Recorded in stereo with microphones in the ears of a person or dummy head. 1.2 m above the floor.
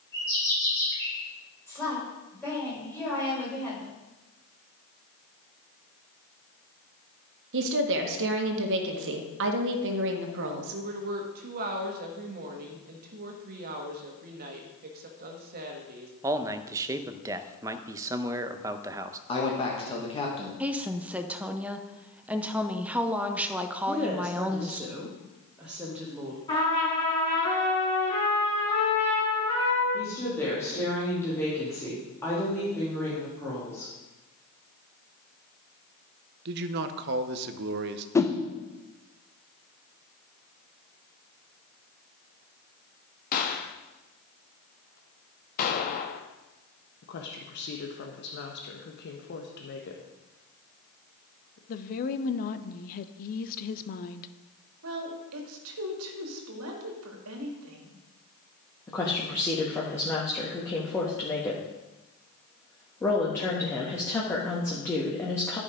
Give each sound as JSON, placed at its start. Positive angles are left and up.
{"t": 0.1, "sound": "a bird", "side_deg": 20, "distance_m": 4.5}
{"t": 1.7, "sound": "a woman speaking", "side_deg": 15, "distance_m": 5.5}
{"t": 7.5, "sound": "a woman speaking", "side_deg": -70, "distance_m": 1.5}
{"t": 10.7, "sound": "a woman speaking", "side_deg": -45, "distance_m": 1.4}
{"t": 16.2, "sound": "a man speaking", "side_deg": -20, "distance_m": 0.7}
{"t": 19.3, "sound": "a man speaking", "side_deg": 30, "distance_m": 1.6}
{"t": 20.6, "sound": "a woman speaking", "side_deg": -10, "distance_m": 0.6}
{"t": 23.9, "sound": "a woman speaking", "side_deg": -5, "distance_m": 1.4}
{"t": 26.5, "sound": "a trumpet", "side_deg": 25, "distance_m": 5.0}
{"t": 29.9, "sound": "a woman speaking", "side_deg": 15, "distance_m": 2.5}
{"t": 36.5, "sound": "a man speaking", "side_deg": -60, "distance_m": 0.7}
{"t": 38.1, "sound": "a whoosh", "side_deg": 15, "distance_m": 0.7}
{"t": 43.3, "sound": "a gunshot", "side_deg": 45, "distance_m": 1.0}
{"t": 47.0, "sound": "a woman speaking", "side_deg": 60, "distance_m": 1.2}
{"t": 51.7, "sound": "a woman speaking", "side_deg": 45, "distance_m": 0.8}
{"t": 54.8, "sound": "a woman speaking", "side_deg": -85, "distance_m": 1.9}
{"t": 58.9, "sound": "a woman speaking", "side_deg": 15, "distance_m": 1.3}